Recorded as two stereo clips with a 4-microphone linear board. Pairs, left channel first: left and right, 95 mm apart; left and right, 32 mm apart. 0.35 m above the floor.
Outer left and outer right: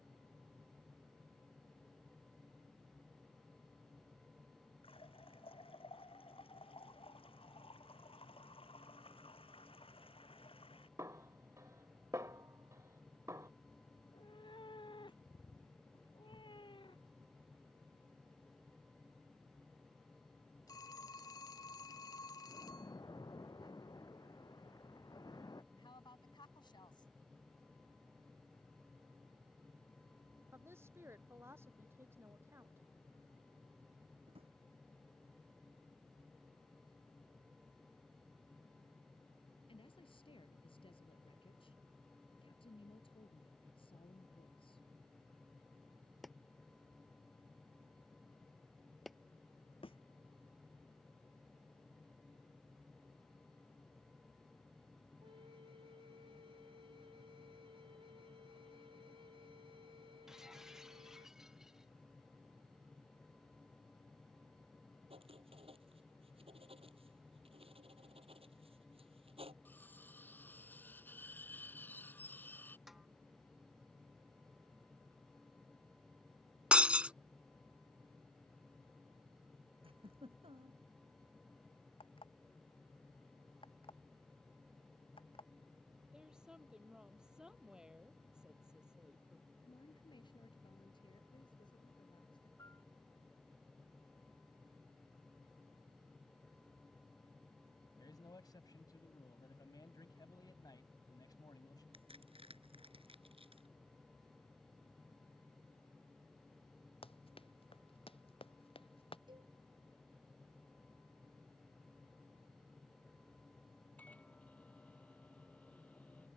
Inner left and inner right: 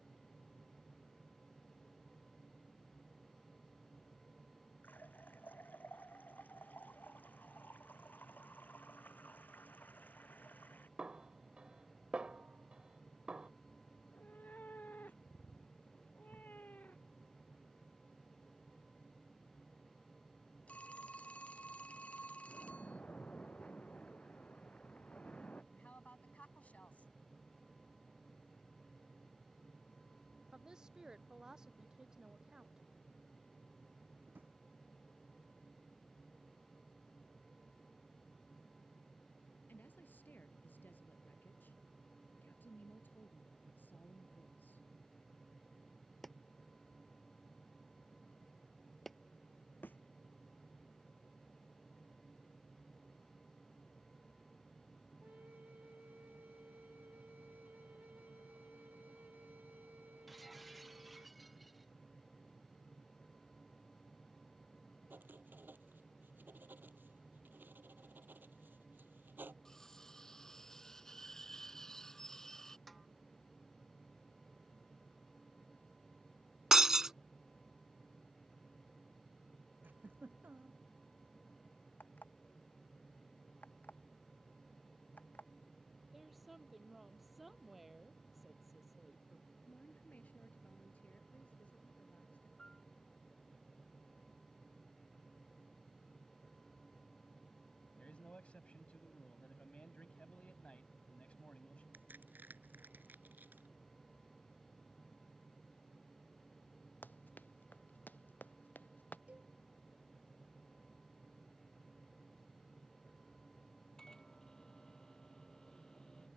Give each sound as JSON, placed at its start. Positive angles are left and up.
{"t": 4.8, "sound": "a running tap", "side_deg": 75}
{"t": 11.0, "sound": "a snare drum", "side_deg": -35}
{"t": 14.0, "sound": "a cat meowing", "side_deg": 60}
{"t": 20.7, "sound": "a phone ringing", "side_deg": 45}
{"t": 22.5, "sound": "a splash", "side_deg": 45}
{"t": 25.7, "sound": "a woman speaking", "side_deg": 55}
{"t": 30.5, "sound": "a woman speaking", "side_deg": -25}
{"t": 34.3, "sound": "a drawer", "side_deg": -85}
{"t": 39.7, "sound": "a woman speaking", "side_deg": 65}
{"t": 46.2, "sound": "chopping", "side_deg": 0}
{"t": 49.8, "sound": "a thud", "side_deg": 70}
{"t": 55.2, "sound": "a flute", "side_deg": -70}
{"t": 60.3, "sound": "breaking glass", "side_deg": -5}
{"t": 65.1, "sound": "writing", "side_deg": -85}
{"t": 69.7, "sound": "cutlery clinking", "side_deg": 20}
{"t": 72.9, "sound": "a snare drum", "side_deg": 0}
{"t": 76.7, "sound": "breaking glass", "side_deg": -15}
{"t": 79.8, "sound": "a giggle", "side_deg": -75}
{"t": 82.0, "sound": "an alarm clock", "side_deg": 70}
{"t": 86.1, "sound": "a woman speaking", "side_deg": -5}
{"t": 89.6, "sound": "a woman speaking", "side_deg": 55}
{"t": 92.6, "sound": "a piano", "side_deg": 30}
{"t": 98.0, "sound": "a man speaking", "side_deg": 45}
{"t": 101.9, "sound": "a crack", "side_deg": -80}
{"t": 107.0, "sound": "running footsteps", "side_deg": 75}
{"t": 109.3, "sound": "a cowbell", "side_deg": -55}
{"t": 114.0, "sound": "a microwave", "side_deg": 15}